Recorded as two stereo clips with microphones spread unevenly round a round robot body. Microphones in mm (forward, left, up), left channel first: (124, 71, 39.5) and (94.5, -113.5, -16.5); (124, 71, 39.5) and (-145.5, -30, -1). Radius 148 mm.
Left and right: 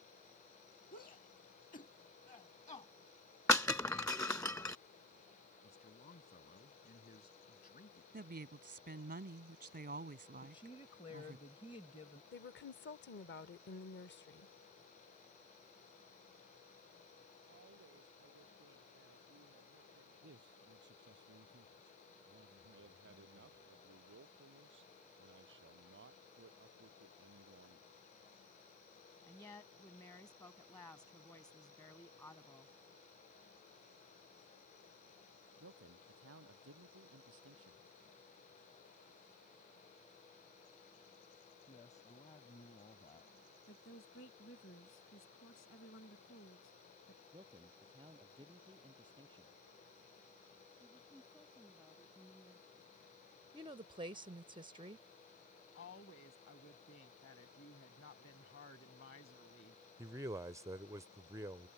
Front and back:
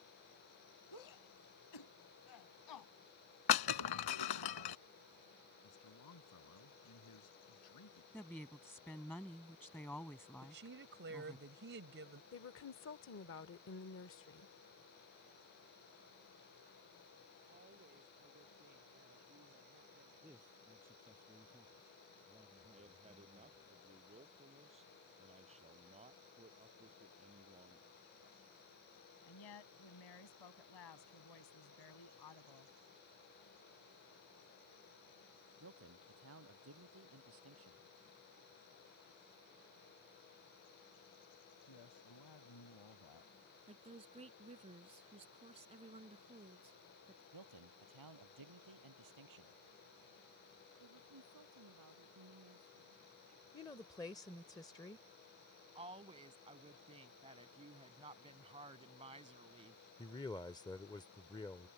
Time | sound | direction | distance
0.9 | a shout | 35° left | ?
3.5 | breaking glass | 5° left | ?
5.6 | a man speaking | 40° left | ?
8.1 | a woman speaking | 65° right | ?
10.4 | a woman speaking | 160° left | ?
12.3 | a woman speaking | 60° left | ?
17.5 | a woman speaking | 100° right | ?
20.2 | a man speaking | 75° right | ?
22.7 | a man speaking | 90° right | ?
29.3 | a woman speaking | 5° left | ?
35.6 | a man speaking | 115° right | ?
41.7 | a man speaking | 25° left | ?
43.7 | a woman speaking | 130° left | ?
47.3 | a man speaking | 175° right | ?
50.8 | a woman speaking | 170° left | ?
53.5 | a woman speaking | 60° right | ?
55.8 | a woman speaking | 130° left | ?
60.0 | a man speaking | 60° right | ?